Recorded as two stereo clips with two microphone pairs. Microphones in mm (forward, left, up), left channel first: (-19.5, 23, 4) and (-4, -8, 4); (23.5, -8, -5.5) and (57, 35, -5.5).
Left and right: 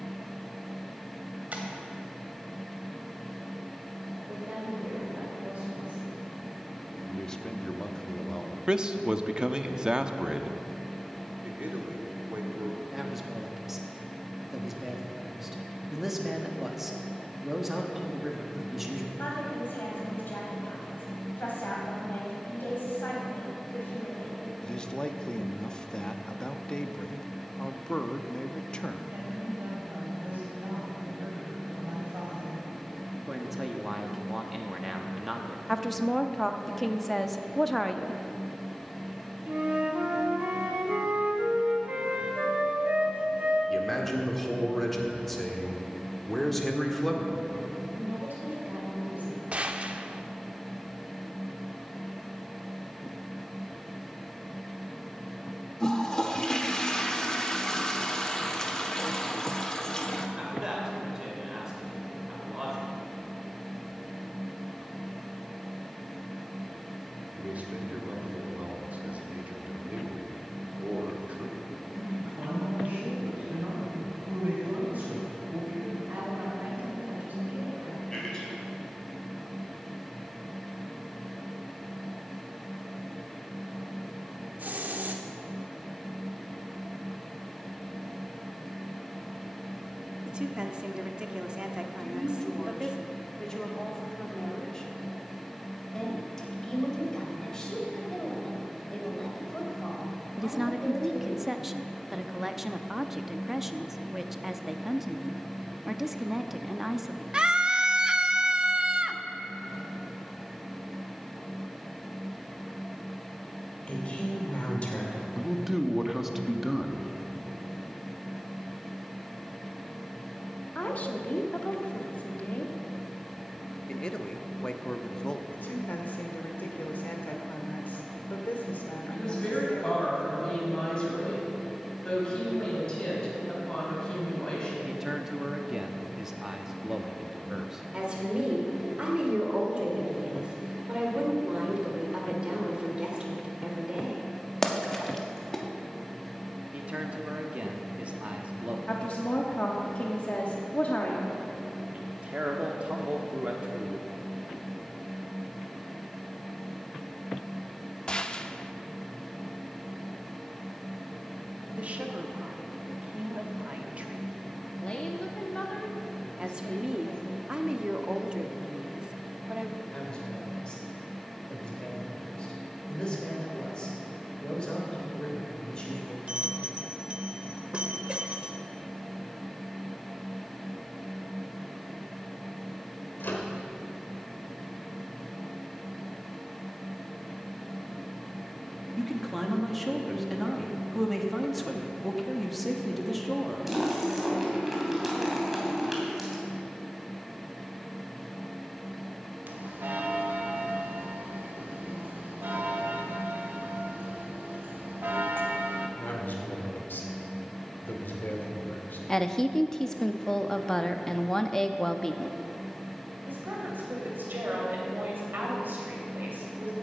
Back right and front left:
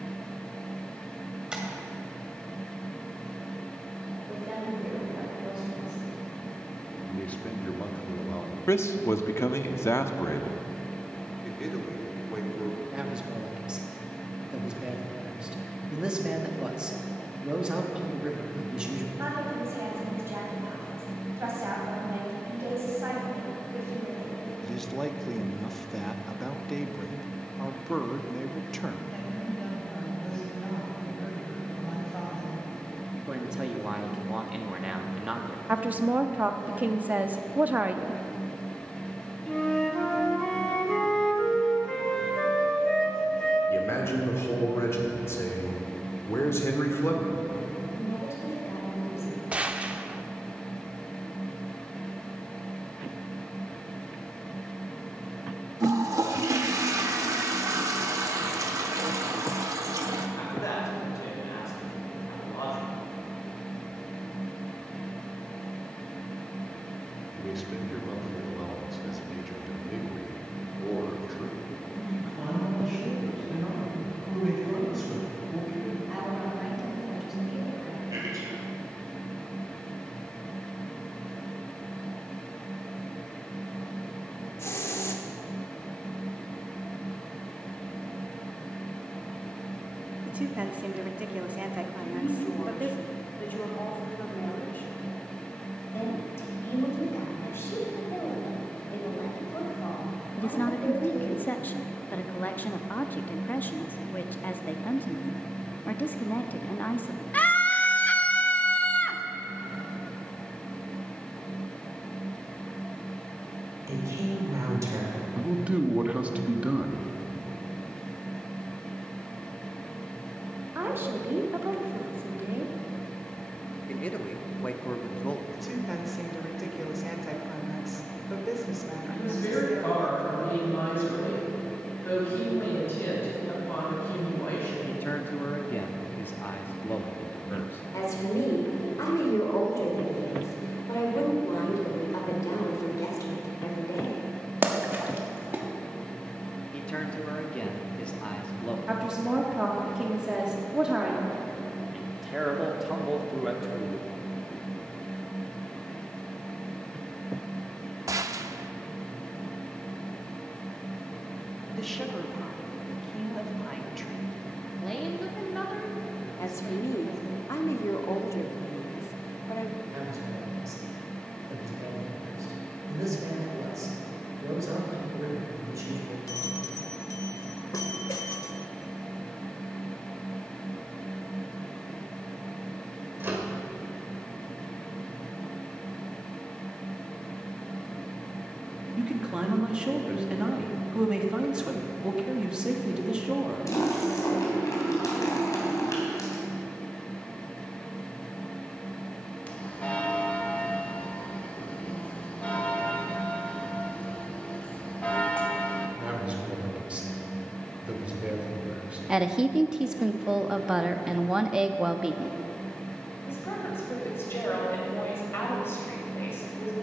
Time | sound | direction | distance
1.5 | tapping | 25° right | 2 m
4.3 | a woman speaking | 15° right | 2.5 m
7.0 | a man speaking | 175° left | 0.8 m
8.7 | a man speaking | 120° right | 0.7 m
11.4 | a man speaking | 45° right | 1.5 m
12.9 | a man speaking | 5° left | 1.2 m
19.2 | a woman speaking | 95° left | 3.5 m
24.6 | a man speaking | 145° left | 0.6 m
29.1 | a woman speaking | 50° right | 4 m
33.1 | a man speaking | 5° left | 1.0 m
35.7 | a woman speaking | 35° left | 0.6 m
39.5 | a flute | 55° right | 1.7 m
43.7 | a man speaking | 160° right | 1.7 m
47.9 | a woman speaking | 95° right | 3 m
49.5 | a gunshot | 15° right | 0.7 m
55.8 | a toilet flushing | 45° left | 1.1 m
60.4 | a man speaking | 135° right | 3 m
67.3 | a man speaking | 35° right | 1.6 m
72.0 | a man speaking | 25° right | 3.5 m
76.1 | a woman speaking | 30° right | 4 m
78.1 | a man speaking | 45° left | 4.5 m
84.6 | a hiss | 90° right | 1.0 m
90.3 | a woman speaking | 10° right | 0.9 m
92.0 | a woman speaking | straight behind | 1.6 m
95.9 | a woman speaking | 175° right | 2.5 m
100.4 | a woman speaking | 140° right | 0.6 m
107.3 | a scream | 95° right | 0.5 m
113.9 | a woman speaking | 65° left | 2.5 m
115.4 | a man speaking | 10° left | 0.9 m
120.8 | a woman speaking | 90° left | 1.3 m
123.9 | a man speaking | 170° left | 0.7 m
125.5 | a woman speaking | 140° left | 1.8 m
129.1 | a woman speaking | straight behind | 5 m
134.8 | a man speaking | 135° right | 0.8 m
137.9 | a woman speaking | 120° right | 2.5 m
144.6 | a splash | 45° left | 1.4 m
146.7 | a man speaking | 65° right | 1.1 m
148.9 | a woman speaking | 120° left | 1.2 m
151.9 | a man speaking | 30° right | 1.0 m
158.1 | a gunshot | 55° left | 0.5 m
161.7 | a woman speaking | 40° right | 1.2 m
164.8 | a woman speaking | 150° left | 0.8 m
166.4 | a woman speaking | 125° right | 0.9 m
169.9 | a man speaking | 55° left | 3 m
176.3 | a bell | 120° right | 1.0 m
183.2 | a microwave | 100° left | 1.8 m
189.0 | a man speaking | 25° left | 1.2 m
193.6 | a splash | 150° right | 2.5 m
199.5 | a bell | 60° right | 1.1 m
206.0 | a man speaking | 115° left | 2 m
209.1 | a woman speaking | 80° left | 0.5 m
213.3 | a woman speaking | 80° right | 3 m